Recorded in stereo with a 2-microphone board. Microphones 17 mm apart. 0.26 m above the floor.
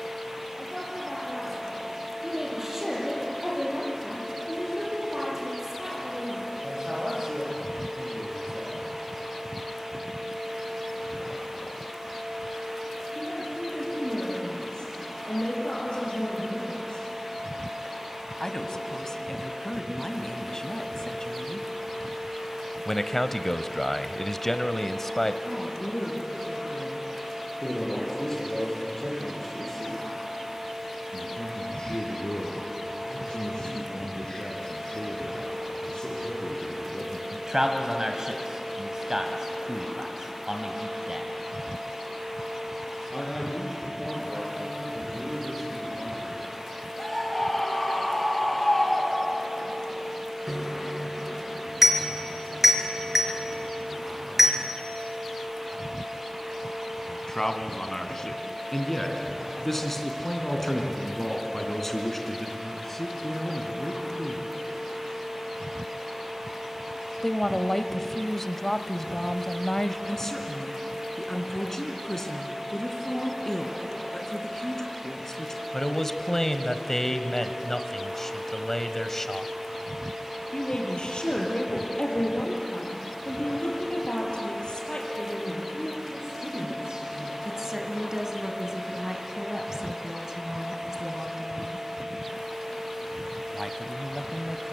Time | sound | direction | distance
0.6 | a woman speaking | 5° right (ahead or behind) | 6.5 m
2.2 | a woman speaking | 35° right (ahead or behind) | 7 m
6.6 | a man speaking | 50° right (ahead or behind) | 8.5 m
13.2 | a woman speaking | 55° left (ahead or behind) | 7 m
18.4 | a woman speaking | 40° left (ahead or behind) | 1.7 m
22.9 | a man speaking | 15° left (ahead or behind) | 0.9 m
25.4 | a woman speaking | 60° left (ahead or behind) | 6 m
27.6 | a man speaking | 15° left (ahead or behind) | 8 m
31.1 | a man speaking | 55° left (ahead or behind) | 4.5 m
37.3 | a man speaking | 35° right (ahead or behind) | 1.9 m
43.1 | a man speaking | 20° right (ahead or behind) | 7.5 m
47.0 | a scream | 20° left (ahead or behind) | 5.5 m
50.5 | a bicycle bell | 25° right (ahead or behind) | 3 m
57.1 | a man speaking | 25° left (ahead or behind) | 2 m
58.7 | a man speaking | 10° left (ahead or behind) | 3.5 m
62.6 | a man speaking | 10° left (ahead or behind) | 3 m
67.2 | a woman speaking | 20° left (ahead or behind) | 0.9 m
70.1 | a woman speaking | 20° left (ahead or behind) | 2.5 m
75.7 | a man speaking | 20° left (ahead or behind) | 1.3 m
80.5 | a woman speaking | 75° left (ahead or behind) | 5.5 m
85.7 | a woman speaking | 60° right (ahead or behind) | 6.5 m
87.5 | a woman speaking | 40° right (ahead or behind) | 2.5 m
93.5 | a man speaking | 15° right (ahead or behind) | 1.3 m